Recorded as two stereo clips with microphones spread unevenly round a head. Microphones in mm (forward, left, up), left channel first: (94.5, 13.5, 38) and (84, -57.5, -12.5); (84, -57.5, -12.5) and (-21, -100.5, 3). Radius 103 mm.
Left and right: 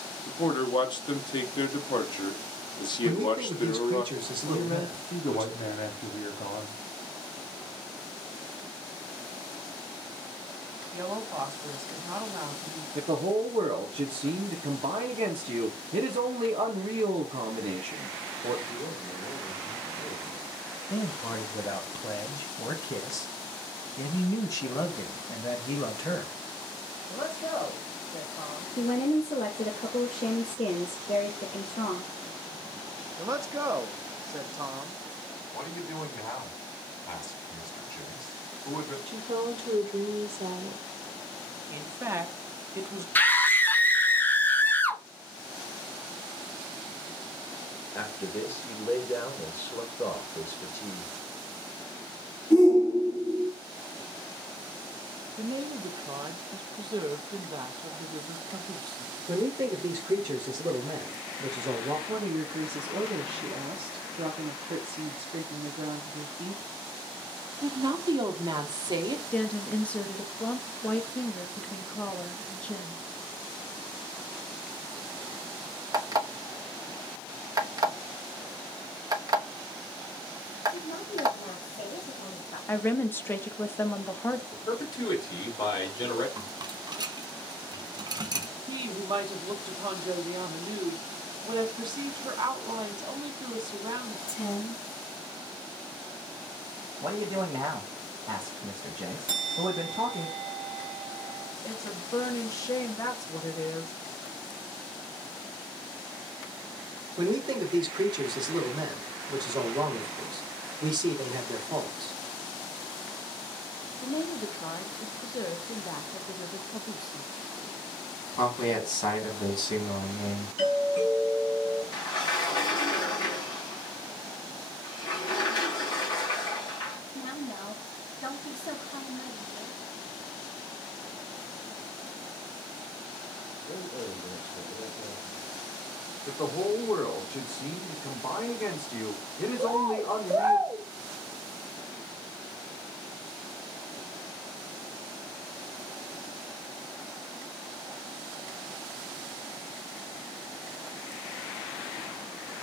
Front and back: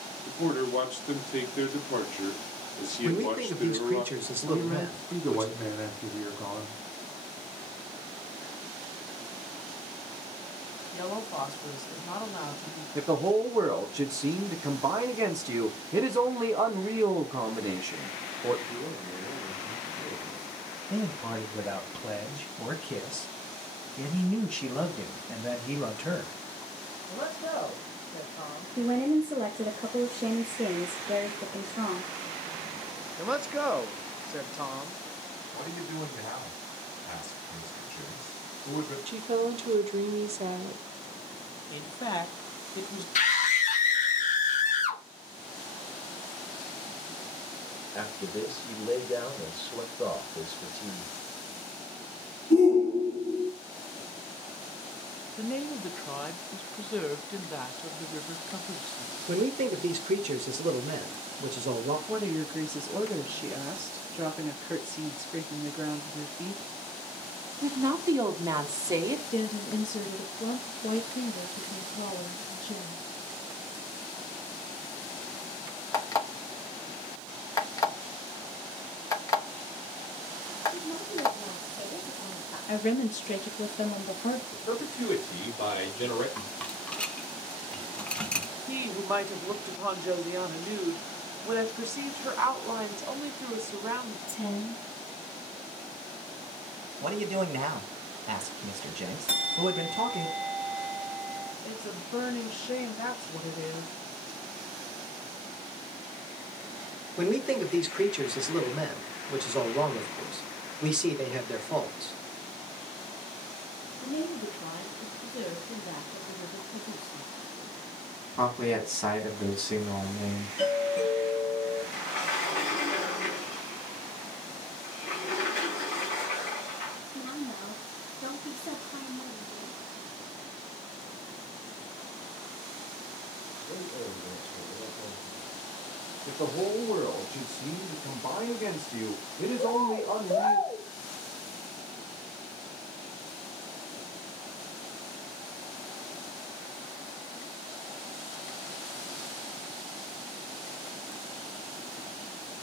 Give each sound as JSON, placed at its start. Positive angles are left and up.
{"t": 0.3, "sound": "a man speaking", "azimuth_deg": 60, "distance_m": 0.9}
{"t": 3.0, "sound": "a man speaking", "azimuth_deg": -85, "distance_m": 1.5}
{"t": 4.5, "sound": "a man speaking", "azimuth_deg": 105, "distance_m": 0.9}
{"t": 10.9, "sound": "a woman speaking", "azimuth_deg": -35, "distance_m": 1.5}
{"t": 12.9, "sound": "a man speaking", "azimuth_deg": -105, "distance_m": 0.8}
{"t": 18.7, "sound": "a man speaking", "azimuth_deg": 70, "distance_m": 2.0}
{"t": 20.9, "sound": "a man speaking", "azimuth_deg": 110, "distance_m": 0.8}
{"t": 27.1, "sound": "a man speaking", "azimuth_deg": 75, "distance_m": 2.0}
{"t": 28.8, "sound": "a woman speaking", "azimuth_deg": 125, "distance_m": 0.5}
{"t": 33.2, "sound": "a man speaking", "azimuth_deg": -70, "distance_m": 0.8}
{"t": 35.5, "sound": "a man speaking", "azimuth_deg": 50, "distance_m": 3.0}
{"t": 39.1, "sound": "a woman speaking", "azimuth_deg": -140, "distance_m": 0.7}
{"t": 41.7, "sound": "a man speaking", "azimuth_deg": -35, "distance_m": 1.1}
{"t": 43.1, "sound": "a scream", "azimuth_deg": 20, "distance_m": 0.9}
{"t": 47.9, "sound": "a man speaking", "azimuth_deg": 105, "distance_m": 0.8}
{"t": 52.5, "sound": "a shout", "azimuth_deg": 75, "distance_m": 3.0}
{"t": 55.4, "sound": "a woman speaking", "azimuth_deg": -60, "distance_m": 0.9}
{"t": 59.3, "sound": "a man speaking", "azimuth_deg": -135, "distance_m": 0.7}
{"t": 62.1, "sound": "a woman speaking", "azimuth_deg": -95, "distance_m": 0.8}
{"t": 67.6, "sound": "a woman speaking", "azimuth_deg": -95, "distance_m": 1.1}
{"t": 69.3, "sound": "a woman speaking", "azimuth_deg": 20, "distance_m": 1.0}
{"t": 75.9, "sound": "an alarm clock", "azimuth_deg": -40, "distance_m": 1.1}
{"t": 80.7, "sound": "a woman speaking", "azimuth_deg": 100, "distance_m": 1.0}
{"t": 82.7, "sound": "a woman speaking", "azimuth_deg": 15, "distance_m": 1.0}
{"t": 84.5, "sound": "a man speaking", "azimuth_deg": 50, "distance_m": 2.5}
{"t": 86.4, "sound": "a rattle", "azimuth_deg": -60, "distance_m": 0.7}
{"t": 88.7, "sound": "a woman speaking", "azimuth_deg": -90, "distance_m": 1.3}
{"t": 94.3, "sound": "a woman speaking", "azimuth_deg": 90, "distance_m": 1.5}
{"t": 97.0, "sound": "a man speaking", "azimuth_deg": -175, "distance_m": 0.6}
{"t": 99.3, "sound": "a bell", "azimuth_deg": -80, "distance_m": 1.7}
{"t": 101.6, "sound": "a woman speaking", "azimuth_deg": 55, "distance_m": 1.1}
{"t": 107.2, "sound": "a man speaking", "azimuth_deg": -75, "distance_m": 1.6}
{"t": 114.0, "sound": "a woman speaking", "azimuth_deg": 35, "distance_m": 0.9}
{"t": 118.3, "sound": "a man speaking", "azimuth_deg": 90, "distance_m": 1.5}
{"t": 120.6, "sound": "a doorbell", "azimuth_deg": 80, "distance_m": 3.5}
{"t": 121.9, "sound": "a sliding door", "azimuth_deg": 70, "distance_m": 1.2}
{"t": 127.1, "sound": "a woman speaking", "azimuth_deg": 90, "distance_m": 1.9}
{"t": 133.6, "sound": "a man speaking", "azimuth_deg": 60, "distance_m": 1.7}
{"t": 136.2, "sound": "a man speaking", "azimuth_deg": 45, "distance_m": 1.9}
{"t": 139.6, "sound": "a bird", "azimuth_deg": -10, "distance_m": 0.6}